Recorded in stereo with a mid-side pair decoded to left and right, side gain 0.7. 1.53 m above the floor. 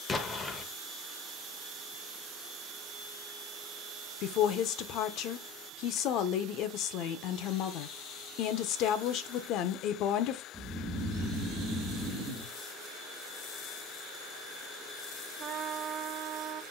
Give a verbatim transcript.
Before his departure, he saw Lady Eversley and her mother, and established with them a bond of...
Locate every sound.
0.1 s an explosion: 25° left, 1.0 m
4.2 s a woman speaking: 60° left, 0.8 m
10.5 s snoring: 10° left, 1.7 m
15.4 s a trumpet: 40° right, 0.8 m